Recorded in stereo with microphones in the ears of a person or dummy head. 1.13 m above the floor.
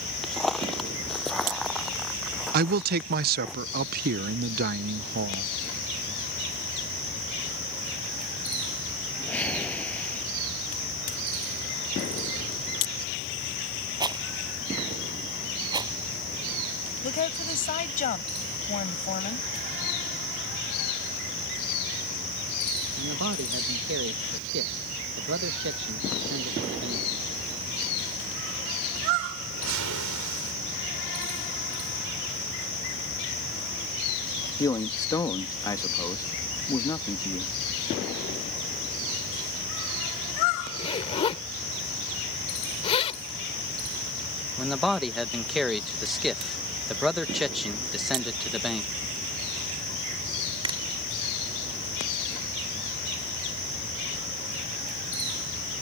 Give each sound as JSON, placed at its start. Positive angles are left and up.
{"t": 0.2, "sound": "footsteps", "side_deg": 5}
{"t": 2.5, "sound": "a man speaking", "side_deg": -50}
{"t": 9.1, "sound": "a whoosh", "side_deg": 10}
{"t": 14.0, "sound": "a rattle", "side_deg": -20}
{"t": 17.0, "sound": "a woman speaking", "side_deg": 40}
{"t": 23.0, "sound": "a man speaking", "side_deg": -60}
{"t": 29.5, "sound": "a whoosh", "side_deg": -75}
{"t": 34.6, "sound": "a man speaking", "side_deg": 20}
{"t": 40.7, "sound": "a zipper", "side_deg": 30}
{"t": 44.6, "sound": "a man speaking", "side_deg": 0}
{"t": 50.6, "sound": "a finger snap", "side_deg": -25}